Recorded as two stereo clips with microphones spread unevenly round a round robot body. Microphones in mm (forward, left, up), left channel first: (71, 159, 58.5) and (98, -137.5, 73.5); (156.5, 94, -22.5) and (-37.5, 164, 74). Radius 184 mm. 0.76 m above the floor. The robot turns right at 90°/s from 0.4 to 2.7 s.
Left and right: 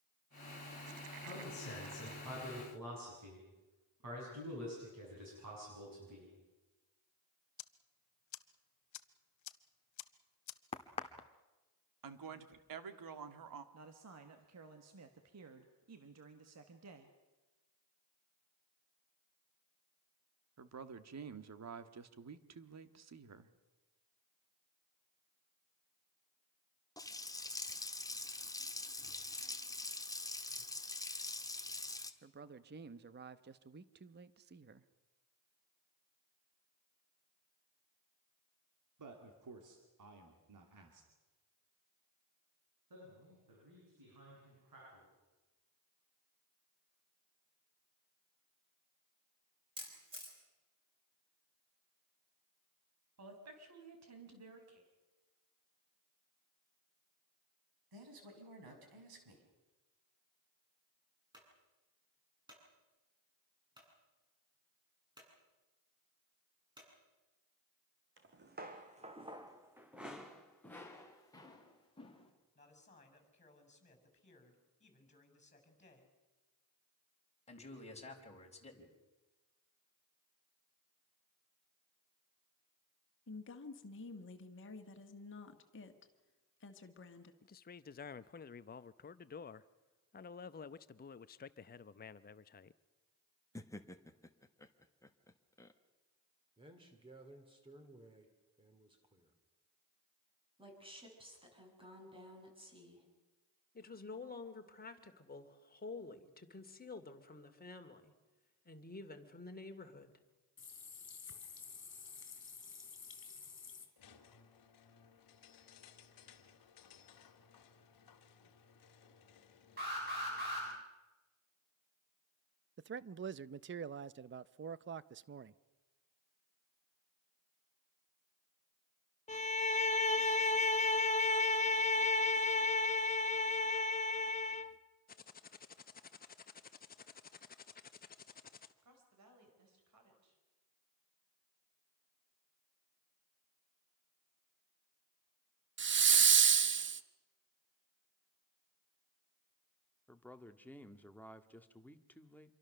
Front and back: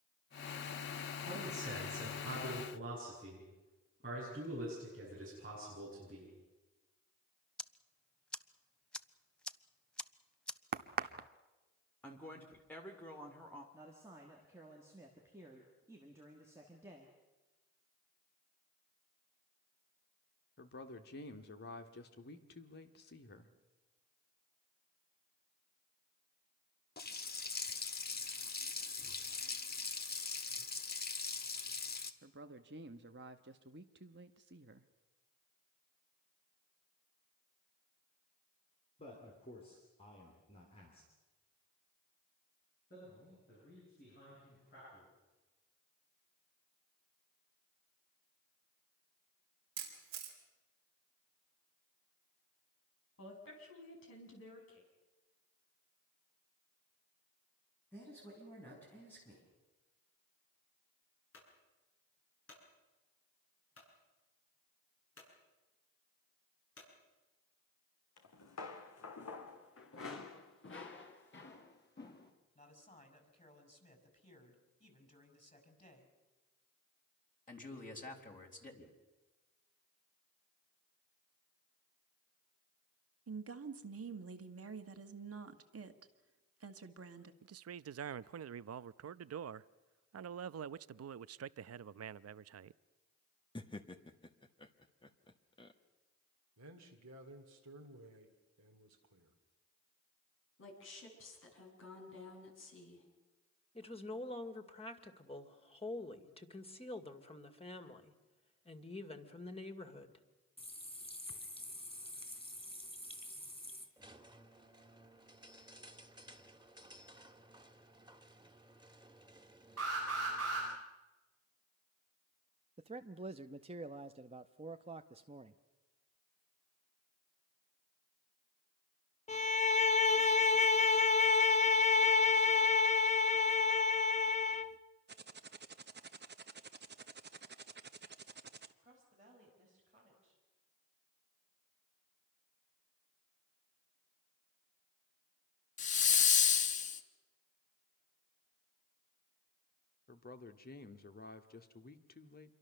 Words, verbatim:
Common sense and popular philosophy are as dualistic as it is possible to be. I'm going to put every girl on her arm. Not a sign of Carolyn Smith appeared, even during the second day. Her brother James arrived just a week too late to see her. Her brother James arrived just a week too late to see her. But, of course, I'm not asked. Suddenly, the reeds behind him crackled. I'll effectually attend to their case. That is what you are not to ask me. Not a sign of Carolyn Smith appeared, even during the second day. And Julius afterwards didn't. In God's name, Lady Mary, that is not it, answered Brandon. He just raised his arm and pointed the revolver toward the door, on a level at which the bullet would strike the head of a man of average height. Then she gathered stern way and was clear. Like ships that have gone down at sea. It was no longer practicable wholly to conceal them from the family, and even from the neighborhood. The threatened blizzard materialized at about four o'clock this morning. Across the valley at Nest Cottage. Her brother James arrived just a week too late.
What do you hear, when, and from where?
1.2 s a man speaking: 100° left, 7 m; by 6.3 s 130° right, 7 m
7.6 s ticking: 85° left, 0.9 m
10.7 s a crack: 170° left, 0.5 m
12.0 s a woman speaking: 95° right, 1.7 m
13.7 s a man speaking: 100° right, 1.6 m
20.6 s a man speaking: 50° right, 1.5 m
27.0 s a running tap: 15° left, 1.6 m
32.2 s a man speaking: 140° right, 0.7 m
39.0 s a man speaking: 75° right, 2.5 m
42.9 s a man speaking: 80° right, 9.5 m
49.8 s a camera shutter: 160° right, 4 m
53.2 s a woman speaking: 50° right, 5 m
57.9 s a man speaking: 105° right, 5.5 m
61.3 s a clunk: 10° right, 8.5 m
68.2 s footsteps: 35° right, 2.5 m; by 72.3 s 25° left, 5 m
72.5 s a man speaking: 30° left, 6.5 m
77.5 s a man speaking: 25° left, 4 m
83.3 s a woman speaking: 140° left, 1.6 m
87.4 s a man speaking: 145° left, 0.5 m
93.5 s laughter: 20° left, 1.4 m
96.6 s a man speaking: 160° right, 2.5 m
100.6 s a woman speaking: 10° right, 7.5 m
103.8 s a woman speaking: 35° left, 2.5 m
110.6 s a running tap: 45° left, 4 m
114.0 s a squeak: 90° left, 1.7 m
119.8 s an alarm: 145° right, 8 m
122.8 s a man speaking: 115° right, 0.5 m
129.3 s a violin: 30° left, 1.1 m
135.1 s typing on a keyboard: 115° left, 1.1 m
138.8 s a woman speaking: 125° right, 4.5 m
145.8 s a hiss: 35° right, 0.9 m
150.1 s a man speaking: 10° left, 1.7 m